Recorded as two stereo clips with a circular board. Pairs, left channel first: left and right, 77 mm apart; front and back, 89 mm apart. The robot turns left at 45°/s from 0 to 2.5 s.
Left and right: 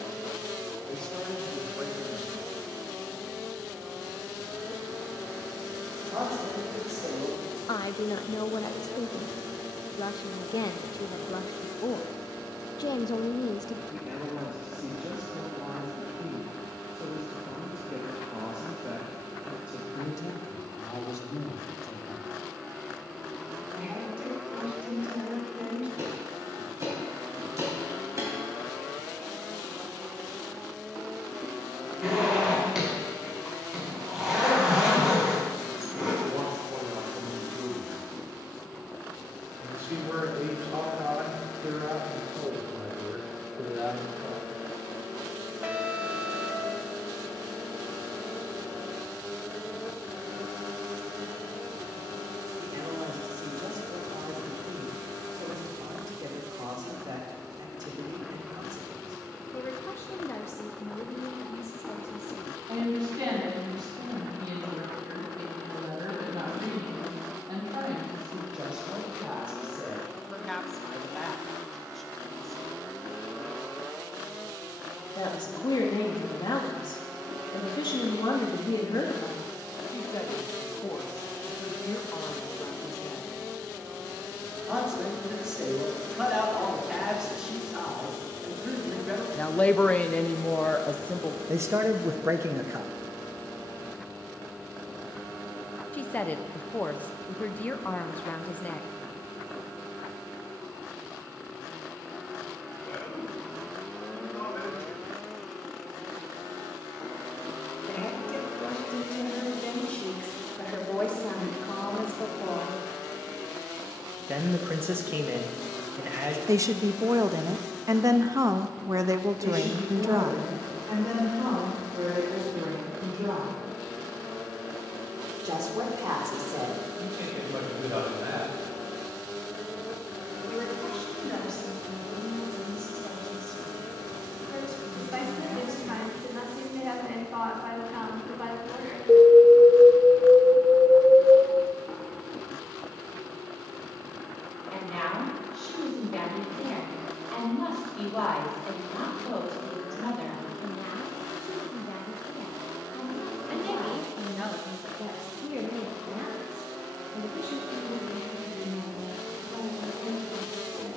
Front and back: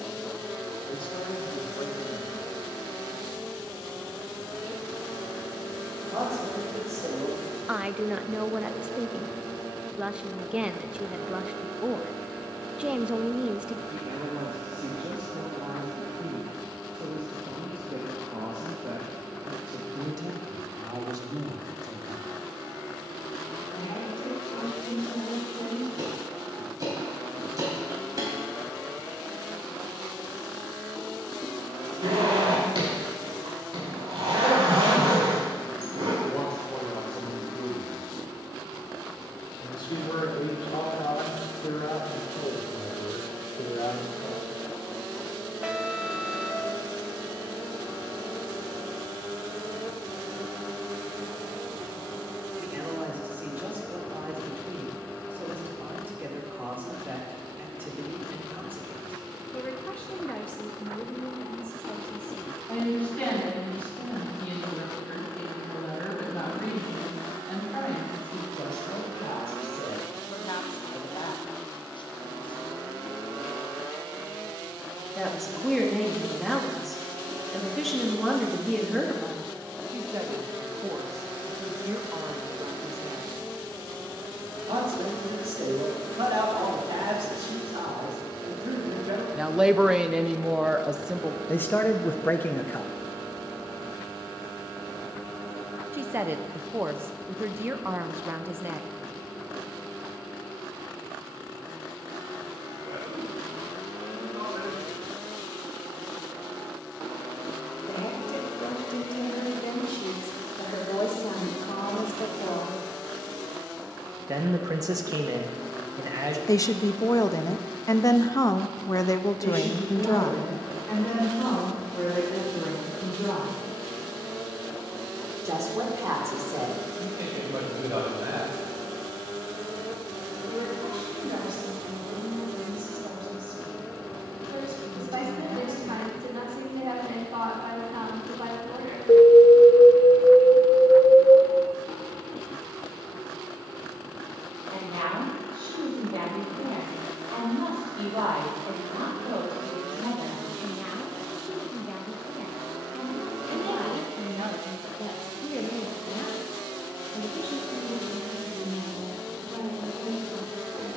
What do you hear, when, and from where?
0.9 s a man speaking: 20° left, 1.6 m; by 2.5 s 55° right, 1.6 m
6.1 s a man speaking: 130° right, 5.5 m
7.7 s a woman speaking: 105° left, 0.5 m
13.9 s a man speaking: 160° right, 1.4 m
19.9 s a man speaking: 135° left, 1.4 m
23.7 s a woman speaking: 25° right, 5 m
26.0 s ticking: 135° right, 4 m
32.0 s a zipper: 175° right, 5.5 m
36.2 s a man speaking: 75° right, 3 m
39.6 s a man speaking: 35° right, 3 m
45.6 s an alarm: 125° right, 1.1 m
52.6 s a man speaking: 115° right, 2.5 m
59.5 s a woman speaking: 60° left, 0.7 m
62.7 s a woman speaking: 70° right, 5 m
68.5 s a woman speaking: 15° right, 4.5 m
70.3 s a woman speaking: 5° left, 1.1 m
75.2 s a woman speaking: 90° left, 1.8 m
79.9 s a woman speaking: 130° left, 1.4 m
84.7 s a man speaking: 170° right, 2.5 m
89.3 s a woman speaking: 115° left, 0.5 m
91.5 s a man speaking: 55° right, 0.7 m
95.9 s a woman speaking: 135° left, 0.6 m
102.8 s a man speaking: 145° left, 2.5 m
107.9 s a woman speaking: 20° left, 2 m
114.3 s a man speaking: 140° right, 1.0 m
116.5 s a woman speaking: 45° right, 0.6 m
119.4 s a woman speaking: 65° right, 4 m
125.4 s a woman speaking: 125° right, 2 m
127.0 s a man speaking: 130° right, 3.5 m
130.4 s a woman speaking: 170° left, 4 m
134.9 s a woman speaking: 155° right, 2.5 m
139.1 s an alarm: straight ahead, 2.5 m
144.7 s a woman speaking: 175° left, 5 m
150.6 s a woman speaking: 95° left, 1.1 m
153.5 s a woman speaking: 175° right, 1.3 m
155.0 s a woman speaking: 60° right, 1.4 m
157.7 s a woman speaking: 120° right, 4 m